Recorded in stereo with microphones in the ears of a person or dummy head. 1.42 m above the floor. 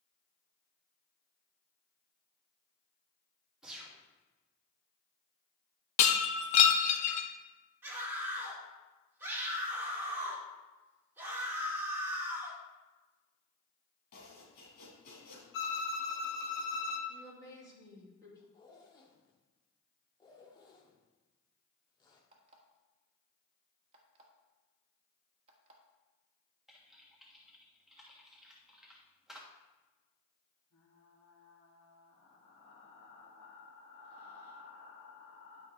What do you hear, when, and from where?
3.6 s a gunshot: 5° right (ahead or behind), 2.5 m
6.0 s breaking glass: 40° left (ahead or behind), 1.0 m
7.8 s a scream: 15° right (ahead or behind), 3 m
14.1 s chopping: 55° left (ahead or behind), 3 m
15.5 s a violin: 65° left (ahead or behind), 1.3 m
17.1 s a woman speaking: 20° left (ahead or behind), 3 m
18.5 s a zipper: 20° left (ahead or behind), 1.2 m
22.3 s an alarm clock: 40° right (ahead or behind), 1.4 m
26.7 s typing on a keyboard: centre (ahead or behind), 1.4 m
30.7 s frying: 85° left, 3 m